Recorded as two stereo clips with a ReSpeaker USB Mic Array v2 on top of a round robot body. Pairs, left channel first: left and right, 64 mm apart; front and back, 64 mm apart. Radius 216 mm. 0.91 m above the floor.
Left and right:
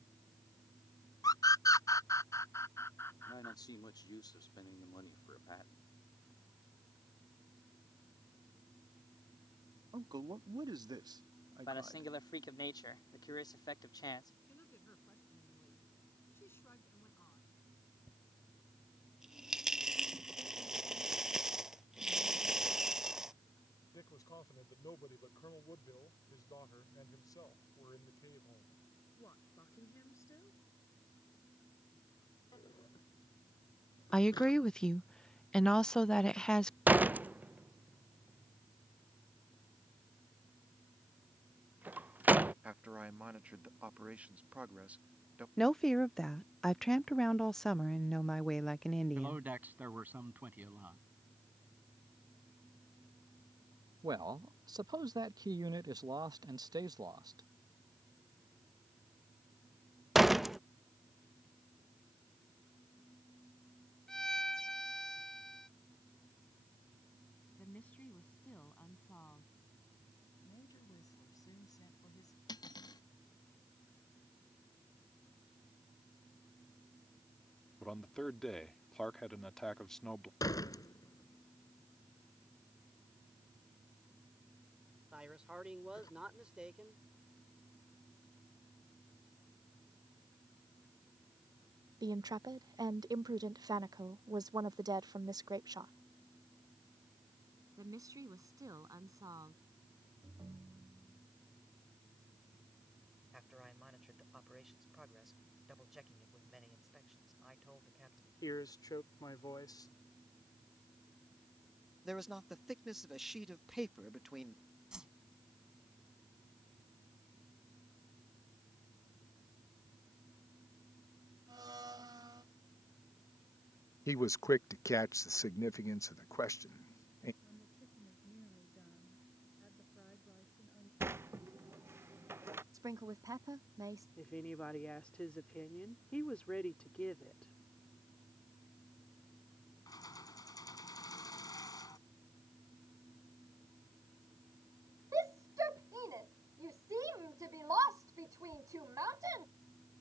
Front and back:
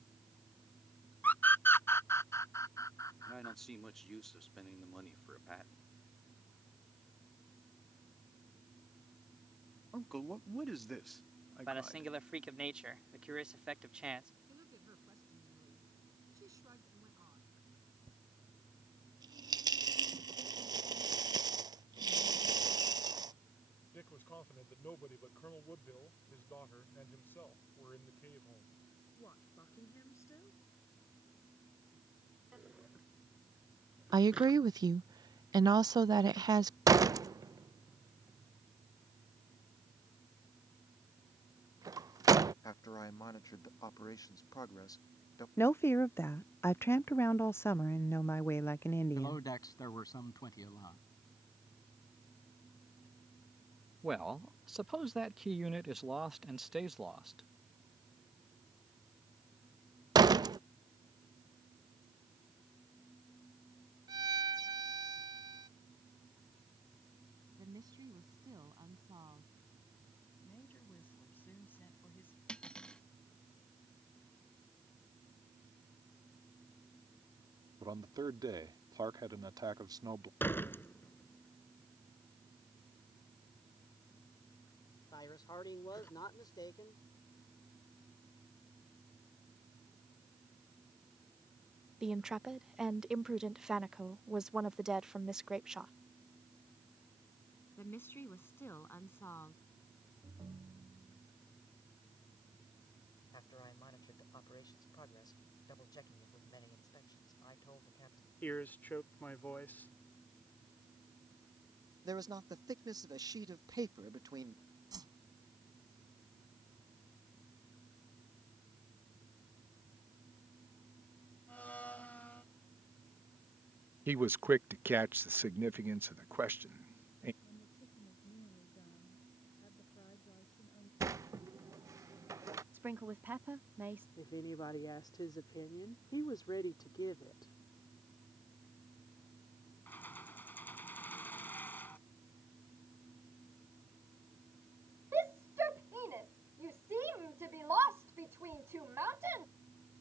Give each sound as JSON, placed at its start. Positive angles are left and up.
{"t": 1.2, "sound": "a scream", "azimuth_deg": 65}
{"t": 3.3, "sound": "a man speaking", "azimuth_deg": 85}
{"t": 9.9, "sound": "a man speaking", "azimuth_deg": -90}
{"t": 11.7, "sound": "a man speaking", "azimuth_deg": 105}
{"t": 14.5, "sound": "a woman speaking", "azimuth_deg": 145}
{"t": 18.1, "sound": "a dropped coin", "azimuth_deg": -175}
{"t": 23.9, "sound": "a man speaking", "azimuth_deg": 60}
{"t": 29.2, "sound": "a woman speaking", "azimuth_deg": 45}
{"t": 32.5, "sound": "a drawer", "azimuth_deg": 100}
{"t": 34.1, "sound": "a woman speaking", "azimuth_deg": 170}
{"t": 36.9, "sound": "a door slam", "azimuth_deg": -155}
{"t": 42.6, "sound": "a man speaking", "azimuth_deg": -20}
{"t": 45.6, "sound": "a woman speaking", "azimuth_deg": 10}
{"t": 49.1, "sound": "a man speaking", "azimuth_deg": -25}
{"t": 54.0, "sound": "a man speaking", "azimuth_deg": -95}
{"t": 60.1, "sound": "a door slam", "azimuth_deg": 180}
{"t": 64.1, "sound": "a violin", "azimuth_deg": 170}
{"t": 67.6, "sound": "a woman speaking", "azimuth_deg": 160}
{"t": 70.4, "sound": "a woman speaking", "azimuth_deg": 60}
{"t": 72.5, "sound": "cutlery clinking", "azimuth_deg": 75}
{"t": 77.8, "sound": "a man speaking", "azimuth_deg": 170}
{"t": 80.4, "sound": "a door slam", "azimuth_deg": 55}
{"t": 85.1, "sound": "a man speaking", "azimuth_deg": -15}
{"t": 92.0, "sound": "a woman speaking", "azimuth_deg": -100}
{"t": 97.8, "sound": "a woman speaking", "azimuth_deg": -55}
{"t": 100.2, "sound": "a ringtone", "azimuth_deg": -140}
{"t": 103.3, "sound": "a man speaking", "azimuth_deg": -5}
{"t": 108.4, "sound": "a man speaking", "azimuth_deg": 65}
{"t": 112.0, "sound": "a man speaking", "azimuth_deg": -175}
{"t": 114.9, "sound": "a whoosh", "azimuth_deg": -170}
{"t": 121.5, "sound": "a blender", "azimuth_deg": -70}
{"t": 124.1, "sound": "a man speaking", "azimuth_deg": 125}
{"t": 127.4, "sound": "a woman speaking", "azimuth_deg": 5}
{"t": 131.0, "sound": "a sliding door", "azimuth_deg": -145}
{"t": 132.7, "sound": "a woman speaking", "azimuth_deg": -125}
{"t": 134.2, "sound": "a woman speaking", "azimuth_deg": 15}
{"t": 139.9, "sound": "keys jangling", "azimuth_deg": 60}
{"t": 145.1, "sound": "a shout", "azimuth_deg": -130}